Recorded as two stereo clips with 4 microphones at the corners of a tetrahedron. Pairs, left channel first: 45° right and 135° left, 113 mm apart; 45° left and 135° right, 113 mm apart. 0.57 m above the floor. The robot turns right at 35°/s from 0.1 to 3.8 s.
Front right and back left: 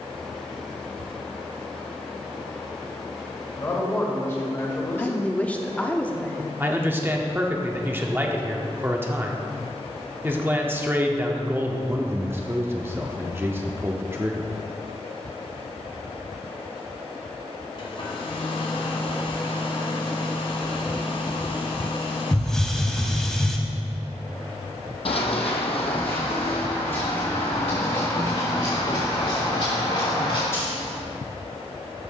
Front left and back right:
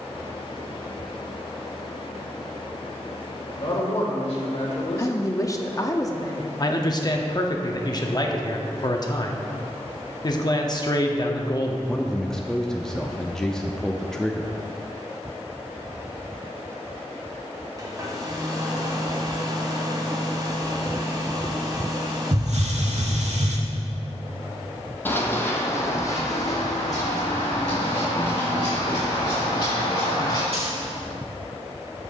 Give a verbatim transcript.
I only wish that I was there. I understand perfectly that you should like it here for a time. His glance strayed down the golden. One of them exposed himself and Jason pulled the trigger.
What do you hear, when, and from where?
3.5 s a man speaking: 10° left, 1.8 m; by 5.1 s 20° left, 1.8 m
5.0 s a woman speaking: 20° left, 0.7 m
6.6 s a man speaking: 75° left, 0.8 m
11.9 s a man speaking: 120° left, 0.6 m
17.8 s a hair dryer: 80° right, 1.3 m
22.3 s a hiss: 130° right, 0.9 m
25.1 s running footsteps: 25° right, 1.1 m; by 30.4 s 5° right, 4 m
30.5 s a dropped coin: 115° right, 3 m